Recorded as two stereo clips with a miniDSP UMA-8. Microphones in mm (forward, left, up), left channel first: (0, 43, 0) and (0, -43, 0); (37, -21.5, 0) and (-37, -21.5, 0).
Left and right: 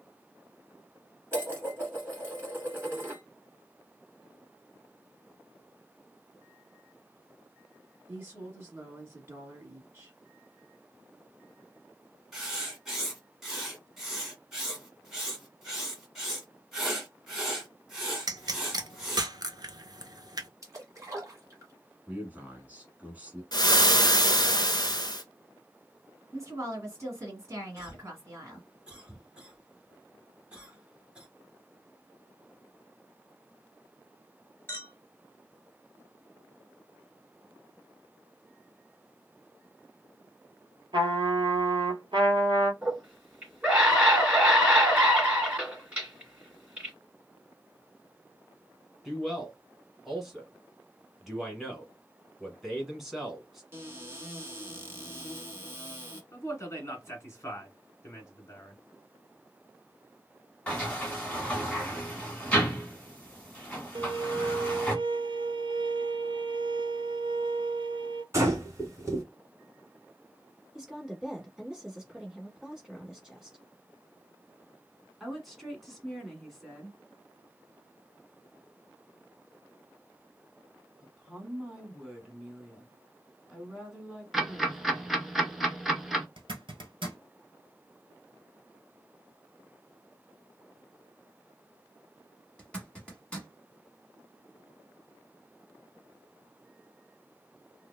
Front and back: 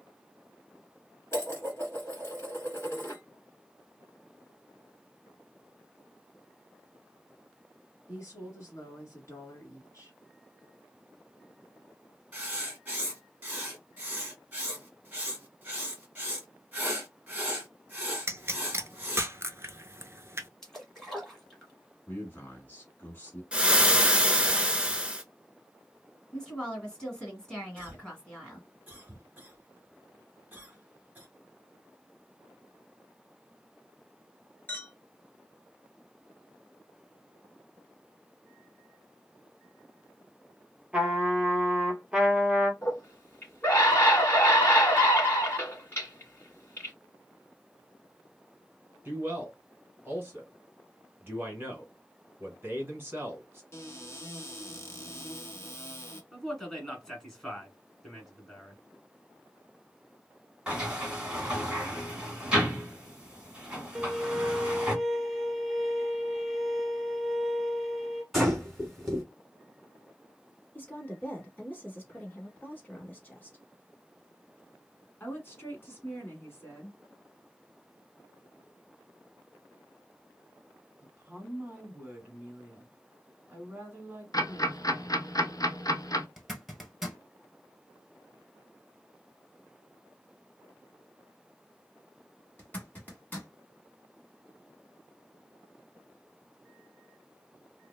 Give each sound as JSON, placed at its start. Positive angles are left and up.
{"t": 1.3, "sound": "dishes clattering", "azimuth_deg": -35, "distance_m": 1.3}
{"t": 8.1, "sound": "a woman speaking", "azimuth_deg": -30, "distance_m": 1.5}
{"t": 12.3, "sound": "writing", "azimuth_deg": -175, "distance_m": 1.3}
{"t": 18.3, "sound": "a pop", "azimuth_deg": -125, "distance_m": 0.5}
{"t": 20.6, "sound": "a splash", "azimuth_deg": -80, "distance_m": 1.7}
{"t": 22.1, "sound": "a man speaking", "azimuth_deg": -35, "distance_m": 1.2}
{"t": 23.5, "sound": "frying", "azimuth_deg": 110, "distance_m": 0.6}
{"t": 26.3, "sound": "a woman speaking", "azimuth_deg": -70, "distance_m": 1.7}
{"t": 27.8, "sound": "a cough", "azimuth_deg": -155, "distance_m": 1.2}
{"t": 34.7, "sound": "a clink", "azimuth_deg": 45, "distance_m": 1.2}
{"t": 40.9, "sound": "a trumpet", "azimuth_deg": -100, "distance_m": 1.0}
{"t": 42.8, "sound": "a scream", "azimuth_deg": -35, "distance_m": 1.9}
{"t": 49.0, "sound": "a man speaking", "azimuth_deg": 180, "distance_m": 1.2}
{"t": 53.7, "sound": "a cupboard door", "azimuth_deg": -35, "distance_m": 0.8}
{"t": 56.3, "sound": "a man speaking", "azimuth_deg": 80, "distance_m": 1.5}
{"t": 60.7, "sound": "a sliding door", "azimuth_deg": 125, "distance_m": 1.0}
{"t": 64.0, "sound": "a violin", "azimuth_deg": -85, "distance_m": 0.7}
{"t": 68.3, "sound": "breathing", "azimuth_deg": -90, "distance_m": 1.3}
{"t": 70.8, "sound": "a woman speaking", "azimuth_deg": -15, "distance_m": 1.2}
{"t": 75.2, "sound": "a woman speaking", "azimuth_deg": 0, "distance_m": 1.3}
{"t": 81.0, "sound": "a woman speaking", "azimuth_deg": -165, "distance_m": 1.1}
{"t": 84.3, "sound": "ticking", "azimuth_deg": -5, "distance_m": 0.6}
{"t": 86.4, "sound": "a zipper", "azimuth_deg": -90, "distance_m": 1.0}
{"t": 92.6, "sound": "a zipper", "azimuth_deg": 30, "distance_m": 1.1}